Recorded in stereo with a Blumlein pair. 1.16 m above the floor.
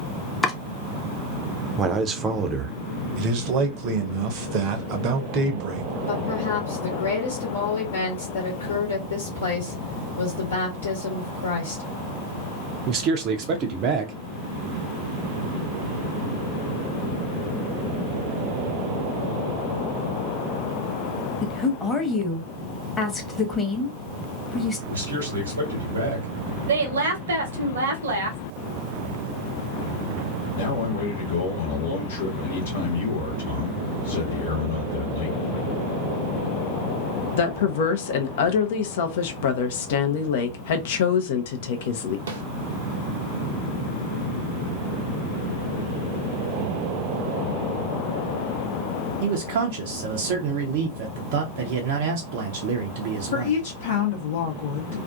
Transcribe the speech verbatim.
What eyes followed her. It is likely enough that, about daybreak... But perhaps the greatest of all events that occurred at this place was the baptism of Christ. We scarcely expected you back. But who are you? Asked the Queen. Were you... We scarcely expected you back. They laugh fast who laugh, laugh. Now I'm ready to go on a long trip anytime you are, Tom, said the aeronaut that night. That perverse and utterly selfish brother, Stanley Lake, had chosen to take his leave. He was conscious of a certain relief at the thought that he had not asked Blanche Leary to be his wife. For each pound of logwood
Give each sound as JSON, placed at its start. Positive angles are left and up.
{"t": 0.4, "sound": "chopping", "azimuth_deg": 10, "distance_m": 0.6}
{"t": 1.8, "sound": "a man speaking", "azimuth_deg": -25, "distance_m": 0.6}
{"t": 3.2, "sound": "a man speaking", "azimuth_deg": -40, "distance_m": 0.7}
{"t": 6.0, "sound": "a woman speaking", "azimuth_deg": 65, "distance_m": 1.0}
{"t": 12.9, "sound": "a man speaking", "azimuth_deg": -35, "distance_m": 0.5}
{"t": 21.4, "sound": "a woman speaking", "azimuth_deg": 15, "distance_m": 1.0}
{"t": 24.9, "sound": "a man speaking", "azimuth_deg": -70, "distance_m": 1.0}
{"t": 26.7, "sound": "a woman speaking", "azimuth_deg": -65, "distance_m": 0.9}
{"t": 30.6, "sound": "a man speaking", "azimuth_deg": 60, "distance_m": 1.0}
{"t": 37.4, "sound": "a woman speaking", "azimuth_deg": 55, "distance_m": 0.5}
{"t": 42.3, "sound": "a snare drum", "azimuth_deg": -65, "distance_m": 0.7}
{"t": 49.2, "sound": "a man speaking", "azimuth_deg": -50, "distance_m": 0.5}
{"t": 53.3, "sound": "a woman speaking", "azimuth_deg": 60, "distance_m": 0.8}